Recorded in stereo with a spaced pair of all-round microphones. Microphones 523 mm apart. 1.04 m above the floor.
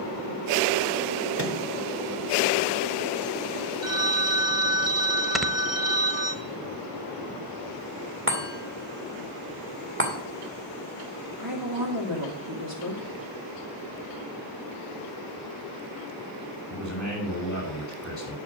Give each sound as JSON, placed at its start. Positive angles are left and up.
{"t": 1.4, "sound": "a microwave", "side_deg": -25, "distance_m": 1.2}
{"t": 3.8, "sound": "a phone ringing", "side_deg": -30, "distance_m": 0.8}
{"t": 5.3, "sound": "snoring", "side_deg": 0, "distance_m": 0.5}
{"t": 8.3, "sound": "a chime", "side_deg": -25, "distance_m": 2.0}
{"t": 11.4, "sound": "a woman speaking", "side_deg": -65, "distance_m": 2.5}
{"t": 16.7, "sound": "a man speaking", "side_deg": 35, "distance_m": 7.5}